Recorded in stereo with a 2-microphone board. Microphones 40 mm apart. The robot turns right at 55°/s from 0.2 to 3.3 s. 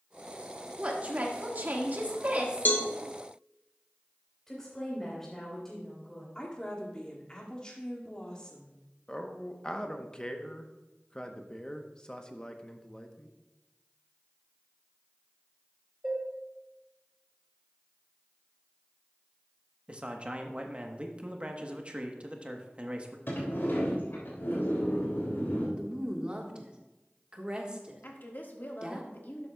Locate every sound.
0.8 s a woman speaking: 140° right, 1.4 m; by 2.8 s 30° right, 1.4 m
2.6 s a cowbell: 55° left (ahead or behind), 1.0 m
4.5 s a woman speaking: 10° left (ahead or behind), 3 m
6.3 s a woman speaking: 25° left (ahead or behind), 1.9 m
9.1 s a man speaking: 20° left (ahead or behind), 0.8 m
16.0 s dishes clattering: 20° right (ahead or behind), 2.5 m
19.9 s a man speaking: 30° right (ahead or behind), 0.9 m
23.3 s a sliding door: 65° left (ahead or behind), 3.5 m
25.8 s a woman speaking: 25° right (ahead or behind), 1.4 m
28.0 s a woman speaking: 55° left (ahead or behind), 1.5 m